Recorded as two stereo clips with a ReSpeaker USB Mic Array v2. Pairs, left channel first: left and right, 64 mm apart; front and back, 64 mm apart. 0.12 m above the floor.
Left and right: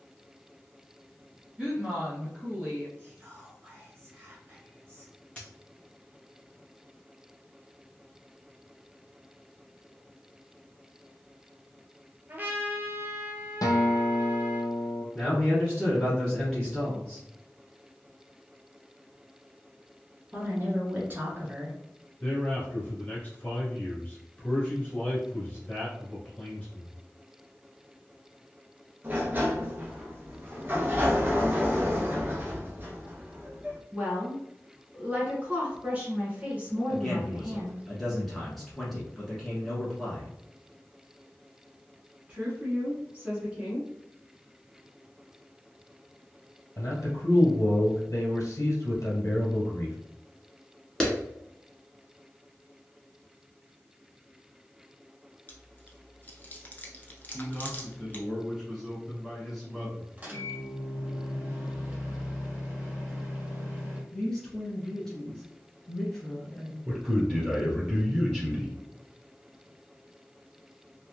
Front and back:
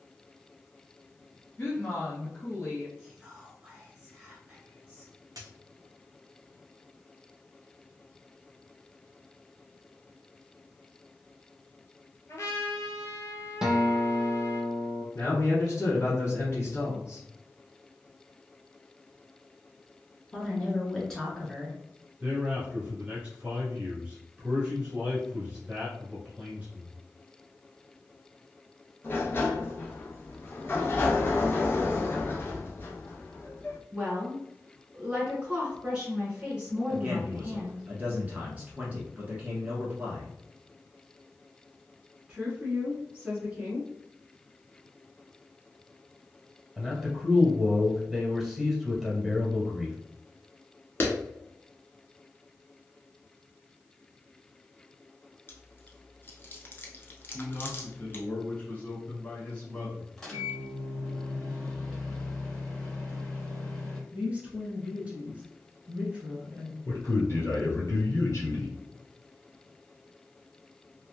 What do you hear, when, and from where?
1.6 s a woman speaking: 15° right, 1.2 m
3.0 s whispering: 115° right, 1.4 m
5.4 s a dropped coin: 160° left, 0.8 m
12.3 s a trumpet: 35° right, 0.8 m
13.6 s a guitar: 100° left, 0.7 m
15.2 s a man speaking: 10° left, 1.2 m
20.3 s a woman speaking: 80° right, 1.5 m
22.2 s a man speaking: 125° left, 1.6 m
29.0 s a sliding door: 45° right, 0.9 m
33.9 s a woman speaking: 125° right, 1.6 m
36.9 s a man speaking: 175° left, 1.1 m
42.3 s a woman speaking: 135° right, 1.1 m
46.8 s a man speaking: 95° left, 1.7 m
51.0 s a clap: 15° left, 1.0 m
55.5 s chewing: 40° left, 0.7 m
57.3 s a man speaking: straight ahead, 1.2 m
60.2 s a microwave: 70° right, 1.2 m
64.1 s a woman speaking: 155° left, 1.3 m
66.8 s a man speaking: 25° right, 1.8 m